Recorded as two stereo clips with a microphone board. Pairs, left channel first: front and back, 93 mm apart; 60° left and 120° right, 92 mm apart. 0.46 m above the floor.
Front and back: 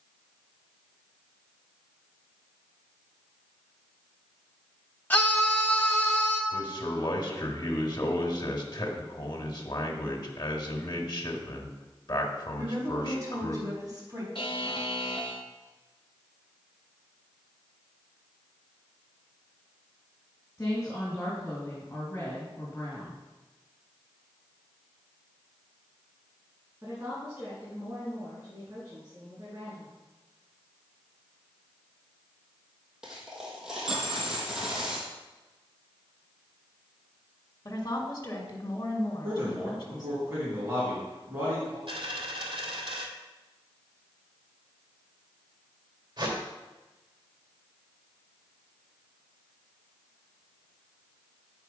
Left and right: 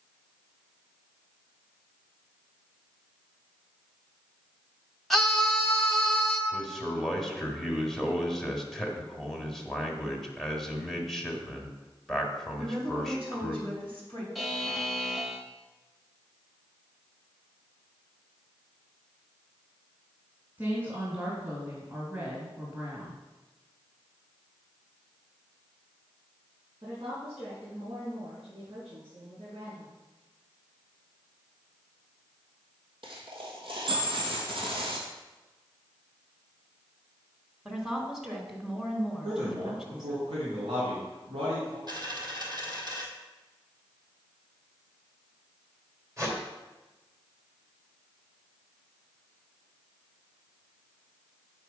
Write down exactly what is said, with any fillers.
With Sir Leicester, he was always as technical in his language as a midshipman back from his Remember what I first told you cruise. at the spring. Stains on dark clothing are red or brown. But her thought was directed more and more to the approaching scene with her grandmother. But her thought was directed more and more to the Furthermore, approaching before scene. quitting the lobby, Roddy called.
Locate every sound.
5.1 s a scream: 25° right, 0.7 m
6.5 s a man speaking: 25° right, 1.4 m
12.6 s a woman speaking: 130° right, 4 m
14.3 s a buzzer: 30° right, 0.8 m
20.6 s a woman speaking: 60° right, 2.5 m
26.8 s a woman speaking: 105° right, 4 m
33.0 s a dropped coin: 95° right, 1.9 m
37.6 s a woman speaking: 35° right, 1.7 m
39.2 s a man speaking: 115° right, 3.5 m
41.9 s a dropped coin: 160° right, 1.4 m
46.2 s a whoosh: 165° right, 2.5 m